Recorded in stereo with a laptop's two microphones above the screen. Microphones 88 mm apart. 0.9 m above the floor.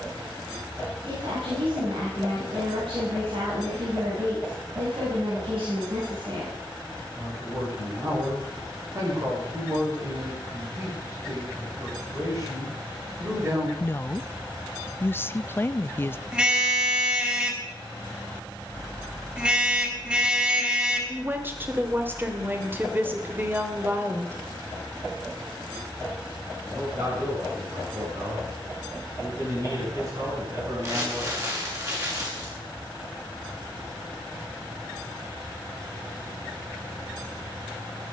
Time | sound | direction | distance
1.1 | a woman speaking | 85° right | 8 m
7.2 | a man speaking | 40° right (ahead or behind) | 5 m
13.8 | a woman speaking | 25° left (ahead or behind) | 0.7 m
16.3 | a car horn | 15° right (ahead or behind) | 4.5 m
21.1 | a woman speaking | 25° right (ahead or behind) | 3 m
26.6 | a man speaking | 40° right (ahead or behind) | 6.5 m
30.8 | crumpling | 35° right (ahead or behind) | 8 m